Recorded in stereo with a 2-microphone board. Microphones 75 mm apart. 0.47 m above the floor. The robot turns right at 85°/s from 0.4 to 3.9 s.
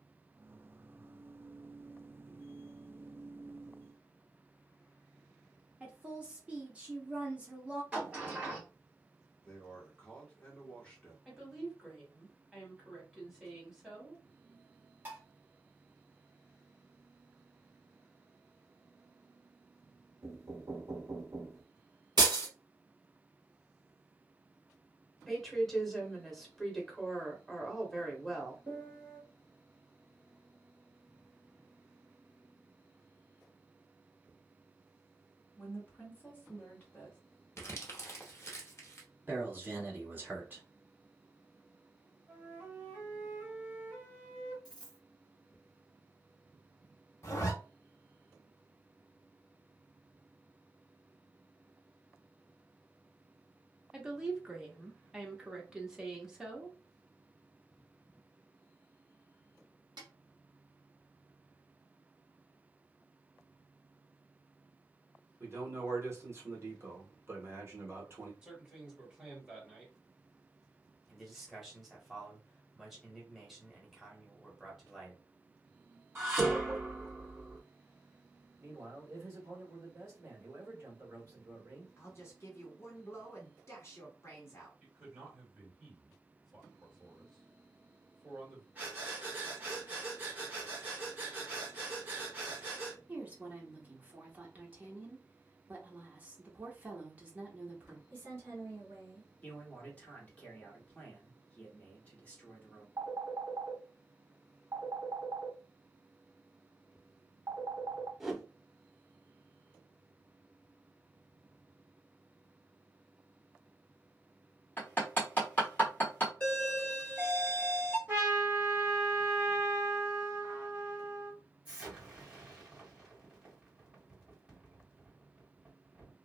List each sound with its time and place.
5.8 s a woman speaking: 20° right (ahead or behind), 0.7 m
7.9 s a sliding door: 20° right (ahead or behind), 1.2 m
9.4 s a man speaking: 15° left (ahead or behind), 1.1 m
11.2 s a woman speaking: 5° right (ahead or behind), 1.8 m
15.1 s dishes clattering: 25° right (ahead or behind), 1.0 m
20.2 s knocking: 45° right (ahead or behind), 0.7 m
22.2 s breaking glass: 75° right (ahead or behind), 1.1 m
25.3 s a woman speaking: centre (ahead or behind), 0.9 m
28.7 s a piano: 10° right (ahead or behind), 1.5 m
35.6 s a woman speaking: 25° left (ahead or behind), 1.4 m
37.6 s crumpling: 35° left (ahead or behind), 0.8 m
39.3 s a man speaking: 25° right (ahead or behind), 0.9 m
42.3 s a flute: 20° right (ahead or behind), 0.9 m
44.6 s a dropped coin: 10° right (ahead or behind), 1.5 m
47.2 s a zipper: 45° left (ahead or behind), 0.9 m
53.9 s a woman speaking: 10° right (ahead or behind), 0.7 m
60.0 s a snare drum: 70° right (ahead or behind), 1.3 m
65.4 s a man speaking: 35° right (ahead or behind), 1.1 m
68.4 s a man speaking: 15° right (ahead or behind), 1.8 m
71.1 s a man speaking: 5° right (ahead or behind), 1.2 m
76.2 s dishes clattering: 30° right (ahead or behind), 1.7 m
78.6 s a man speaking: 30° right (ahead or behind), 1.4 m
82.0 s a man speaking: 35° left (ahead or behind), 1.1 m
84.8 s a man speaking: 25° right (ahead or behind), 1.9 m
88.8 s breathing: 20° right (ahead or behind), 1.2 m
93.1 s a woman speaking: 20° right (ahead or behind), 0.8 m
98.1 s a woman speaking: 35° right (ahead or behind), 1.6 m
99.4 s a man speaking: 20° left (ahead or behind), 1.1 m
103.0 s a phone ringing: 55° right (ahead or behind), 1.7 m
108.2 s a whoosh: 5° right (ahead or behind), 0.5 m
114.8 s hammering: 25° left (ahead or behind), 1.1 m
116.4 s a doorbell: 20° left (ahead or behind), 1.5 m
118.1 s a trumpet: 25° right (ahead or behind), 1.4 m
121.7 s an explosion: 15° right (ahead or behind), 1.9 m